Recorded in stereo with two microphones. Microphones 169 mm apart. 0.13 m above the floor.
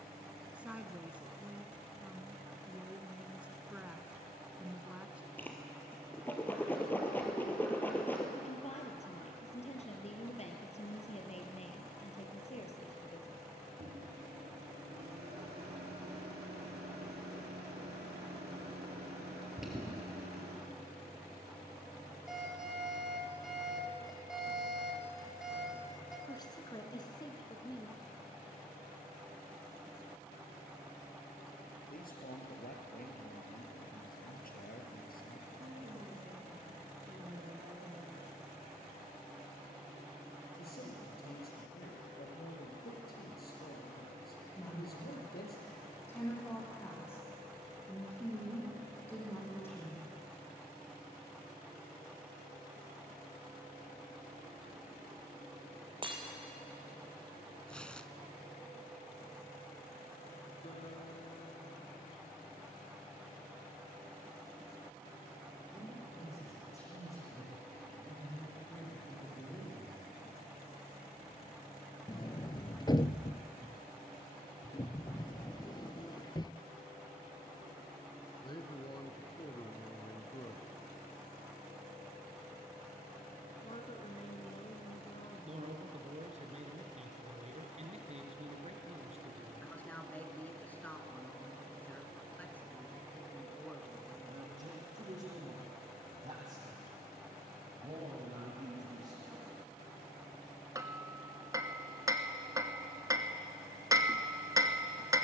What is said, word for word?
Sideways flowed from the old man's breath in the black He nodded to me, his intention of leaving the bank as soon as he had made a name, and taking seriously to the business. Her secret is safe with me. Please form the left brain emoji in the Zoom chair and receive. The city contains a group of more than fifteen square miles and is quite densely. Ten o'clock passed, and Hugh did not return. They belong to Quartermaine and Brooke. Margaret remained alone in the drawing room. Moreover, the boys had made a nickname for the leader, and nicknames mean great deals to them. I must now beg leave to stop a moment. There are perplexities taking the order of one another. Take to his own. That's it. More than I usually say.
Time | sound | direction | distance
0.6 | a woman speaking | 10° right (ahead or behind) | 1.0 m
5.4 | a whoosh | 10° left (ahead or behind) | 2.5 m
8.3 | a woman speaking | 40° left (ahead or behind) | 2.5 m
13.8 | a microwave | 80° right | 5.5 m
19.6 | an alarm | centre (ahead or behind) | 4.5 m
26.3 | a woman speaking | 25° left (ahead or behind) | 2.0 m
31.9 | a man speaking | 65° left (ahead or behind) | 2.5 m
35.6 | a woman speaking | 40° right (ahead or behind) | 9.5 m
40.6 | a man speaking | 70° left (ahead or behind) | 5 m
44.6 | a woman speaking | 15° left (ahead or behind) | 6.5 m
56.0 | breaking glass | 30° right (ahead or behind) | 2.5 m
57.7 | tearing paper | 5° left (ahead or behind) | 0.7 m
60.6 | a guitar | 35° left (ahead or behind) | 1.8 m
65.7 | a man speaking | 20° left (ahead or behind) | 8.5 m
72.1 | a sliding door | 25° left (ahead or behind) | 0.6 m
78.4 | a man speaking | 30° left (ahead or behind) | 1.6 m
83.6 | a woman speaking | 40° left (ahead or behind) | 1.9 m
85.5 | a man speaking | 45° right (ahead or behind) | 2.5 m
89.6 | a man speaking | 10° left (ahead or behind) | 1.8 m
94.3 | a man speaking | 35° right (ahead or behind) | 5 m
100.8 | hammering | 20° right (ahead or behind) | 0.9 m